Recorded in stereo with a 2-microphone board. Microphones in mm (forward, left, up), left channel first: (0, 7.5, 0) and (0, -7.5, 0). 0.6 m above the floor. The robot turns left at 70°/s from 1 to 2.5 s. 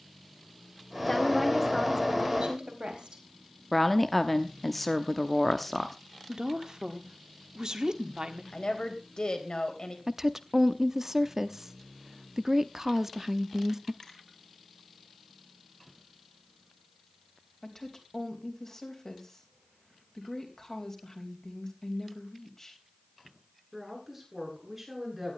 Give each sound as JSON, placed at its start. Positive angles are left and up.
{"t": 1.1, "sound": "a woman speaking", "azimuth_deg": 15, "distance_m": 4.5}
{"t": 3.7, "sound": "a woman speaking", "side_deg": 10, "distance_m": 0.8}
{"t": 6.3, "sound": "a woman speaking", "side_deg": -45, "distance_m": 1.5}
{"t": 8.5, "sound": "a woman speaking", "side_deg": 60, "distance_m": 3.5}
{"t": 10.1, "sound": "a woman speaking", "side_deg": -25, "distance_m": 0.8}
{"t": 14.0, "sound": "a finger snap", "side_deg": 40, "distance_m": 4.5}
{"t": 17.6, "sound": "a woman speaking", "side_deg": 30, "distance_m": 3.5}
{"t": 23.7, "sound": "a woman speaking", "side_deg": -10, "distance_m": 8.0}